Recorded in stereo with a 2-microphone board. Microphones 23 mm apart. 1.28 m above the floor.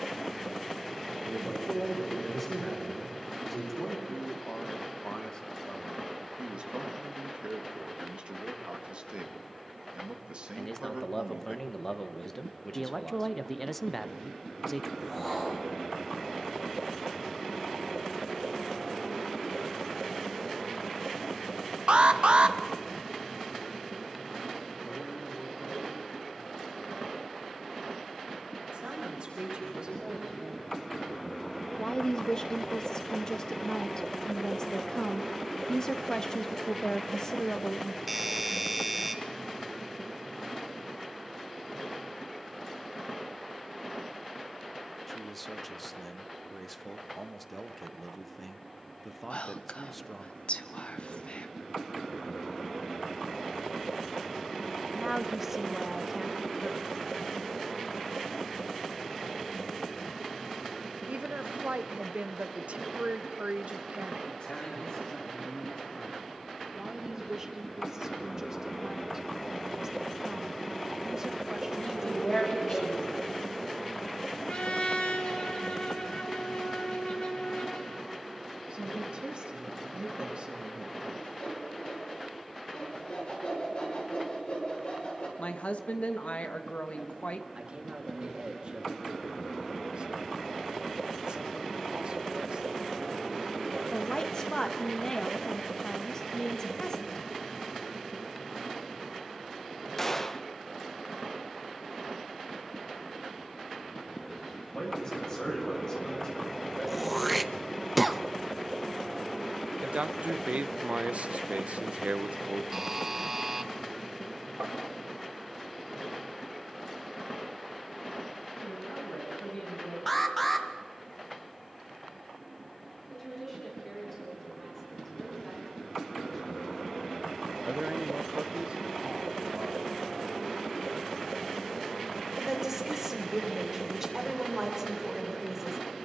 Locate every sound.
1.2 s a man speaking: 10° left (ahead or behind), 3.5 m
4.1 s a man speaking: 35° left (ahead or behind), 1.5 m
6.4 s a man speaking: 55° right (ahead or behind), 1.9 m
10.6 s a man speaking: 20° left (ahead or behind), 1.2 m
12.8 s a man speaking: 10° left (ahead or behind), 0.6 m
15.0 s a whoosh: 15° left (ahead or behind), 6.5 m
21.9 s an alarm: 50° right (ahead or behind), 0.8 m
24.8 s a man speaking: 20° left (ahead or behind), 3 m
28.7 s a woman speaking: 50° right (ahead or behind), 7.5 m
31.8 s a woman speaking: 30° left (ahead or behind), 0.5 m
38.1 s a doorbell: centre (ahead or behind), 1.3 m
45.1 s a man speaking: 5° left (ahead or behind), 0.9 m
49.3 s whispering: 60° left (ahead or behind), 0.8 m
54.9 s a woman speaking: 15° right (ahead or behind), 0.5 m
61.1 s a woman speaking: 75° right (ahead or behind), 0.7 m
64.3 s a man speaking: 50° left (ahead or behind), 3 m
66.7 s a woman speaking: 25° right (ahead or behind), 1.9 m
71.8 s a woman speaking: 40° left (ahead or behind), 7.5 m
74.5 s a trumpet: 55° left (ahead or behind), 2.5 m
78.7 s a woman speaking: 50° right (ahead or behind), 3 m
81.2 s sawing: 60° left (ahead or behind), 6.5 m
85.4 s a woman speaking: 85° left, 1.2 m
87.5 s a man speaking: 50° right (ahead or behind), 2 m
93.9 s a woman speaking: 30° left (ahead or behind), 1.2 m
100.0 s a gunshot: 15° left (ahead or behind), 0.5 m
104.8 s a man speaking: 30° left (ahead or behind), 7 m
106.9 s throat clearing: 5° right (ahead or behind), 0.6 m
109.8 s a man speaking: 75° right (ahead or behind), 0.7 m
112.7 s a buzzer: 15° right (ahead or behind), 0.7 m
114.6 s tapping: 80° right, 3.5 m
118.6 s a woman speaking: 45° left (ahead or behind), 8.5 m
120.1 s an alarm: 10° left (ahead or behind), 1.4 m
123.1 s a woman speaking: 10° left (ahead or behind), 5 m
127.6 s a man speaking: 45° right (ahead or behind), 0.6 m
132.4 s a woman speaking: 20° right (ahead or behind), 4 m